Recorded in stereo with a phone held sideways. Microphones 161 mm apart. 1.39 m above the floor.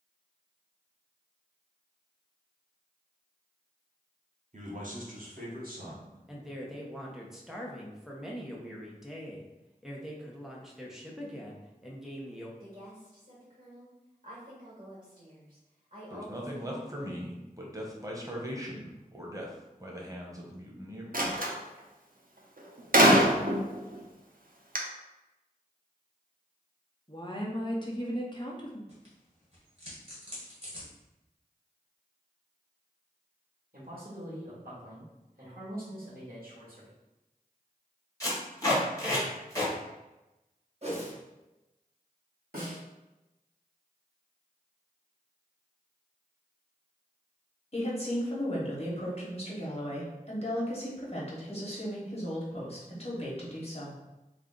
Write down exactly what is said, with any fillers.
He was my sister's favorite son. And there they wandered starving for many a weary day, ere they could launch their ship again and gain the o- The guest, said the colonel. I think I'll go upstairs. I There was always nothing left for me but death by starvation or death by the hands of mutineers. Why am I to give an account of... Impossibility of buckling, and harmlessness of a dead short circuit. He had seen from the window the approach of Mister Galloway, and delicacy prevented his assuming his old post until bade to do so.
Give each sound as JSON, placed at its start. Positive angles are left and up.
{"t": 4.5, "sound": "a man speaking", "side_deg": -50, "distance_m": 0.8}
{"t": 6.3, "sound": "a woman speaking", "side_deg": 0, "distance_m": 0.8}
{"t": 12.6, "sound": "a woman speaking", "side_deg": -65, "distance_m": 1.8}
{"t": 16.1, "sound": "a man speaking", "side_deg": -20, "distance_m": 0.7}
{"t": 21.1, "sound": "a door slam", "side_deg": -65, "distance_m": 0.6}
{"t": 27.1, "sound": "a woman speaking", "side_deg": 30, "distance_m": 0.7}
{"t": 28.9, "sound": "tearing paper", "side_deg": -40, "distance_m": 1.6}
{"t": 33.7, "sound": "a man speaking", "side_deg": -70, "distance_m": 1.8}
{"t": 38.2, "sound": "tape being pulled", "side_deg": 20, "distance_m": 1.3}
{"t": 40.8, "sound": "a whoosh", "side_deg": -45, "distance_m": 1.0}
{"t": 42.5, "sound": "a snare drum", "side_deg": -75, "distance_m": 1.6}
{"t": 47.7, "sound": "a woman speaking", "side_deg": 40, "distance_m": 1.1}